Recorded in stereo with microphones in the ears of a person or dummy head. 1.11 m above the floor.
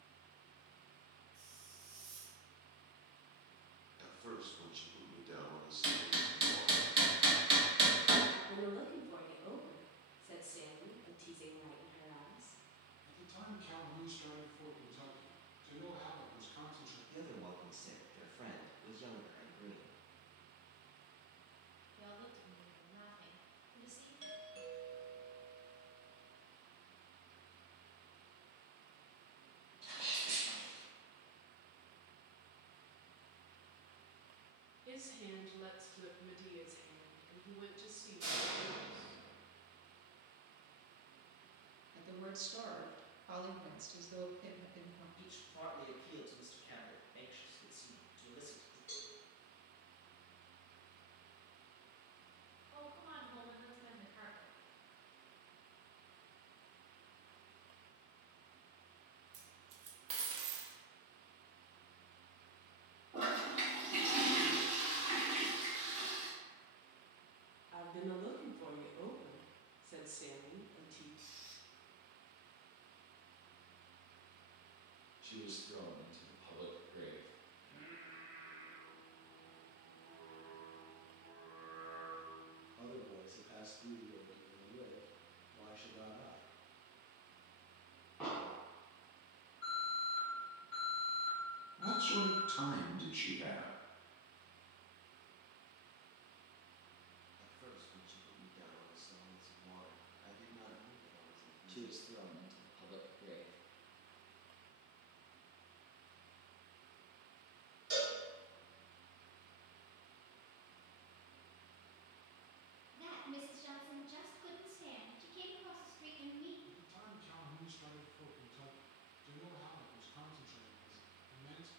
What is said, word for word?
At first, when she put me down on the side. I've been looking for you open, said Stanley, a teasing light in her eyes. At the time Calhoun started Fort Kentucky, to know how it was concentrated. The other welcome sick, their friend, was younger and green. They all looked at me, laughing. Good to see you. His hand let slip Medea's hand, and he went to see her. At the word starved, Holly winced as though a pin had been pumped. Each partly appealed to Mister Campbell, anxious, it seemed, to elicit. Oh, come on, Holman, let's mend the carpet. I've been looking for you open, said Sammy, and teased. She was thrown into the public grave. Other boys had passed through the opening in the grave. Why should not I? What sort of time did she have? At first, when she put me down on the stones of water, I did not know that I was in. She was thrown into the public grave. Missus Johnson just couldn't stand. She came across the street and we... At the time Calhoun started Fort Kentucky, to know how it was concentrated as immense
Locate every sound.
1.3 s a hiss: 20° right (ahead or behind), 1.2 m
4.0 s a man speaking: 30° right (ahead or behind), 0.8 m
5.8 s hammering: 30° right (ahead or behind), 1.1 m
8.3 s a woman speaking: 30° left (ahead or behind), 0.7 m
13.1 s a man speaking: 70° right (ahead or behind), 1.9 m
17.1 s a man speaking: 40° right (ahead or behind), 0.6 m
22.0 s a woman speaking: 45° right (ahead or behind), 0.8 m
24.2 s a doorbell: 30° right (ahead or behind), 0.7 m
29.8 s a sneeze: 55° right (ahead or behind), 1.5 m
34.9 s a woman speaking: 60° right (ahead or behind), 0.7 m
38.2 s a door slam: 75° right (ahead or behind), 1.5 m
41.9 s a woman speaking: 50° right (ahead or behind), 0.7 m
45.2 s a man speaking: 55° left (ahead or behind), 1.1 m
48.9 s a cowbell: 10° right (ahead or behind), 1.3 m
52.7 s a woman speaking: 40° right (ahead or behind), 1.5 m
59.3 s a dropped coin: 35° right (ahead or behind), 0.6 m
63.1 s a toilet flushing: 40° right (ahead or behind), 0.9 m
67.7 s a woman speaking: 60° right (ahead or behind), 1.1 m
71.2 s a squeak: 45° right (ahead or behind), 1.1 m
75.2 s a man speaking: 70° right (ahead or behind), 1.8 m
77.6 s singing: 5° left (ahead or behind), 1.2 m
82.8 s a man speaking: 10° right (ahead or behind), 0.8 m
88.2 s an explosion: centre (ahead or behind), 0.8 m
89.6 s an alarm: 5° left (ahead or behind), 1.5 m
91.8 s a man speaking: 10° left (ahead or behind), 0.7 m
97.4 s a man speaking: 20° right (ahead or behind), 0.5 m
101.7 s a man speaking: 5° right (ahead or behind), 0.9 m
107.9 s a cowbell: 70° right (ahead or behind), 1.9 m
112.9 s a woman speaking: 20° right (ahead or behind), 0.6 m
116.7 s a man speaking: 60° right (ahead or behind), 1.5 m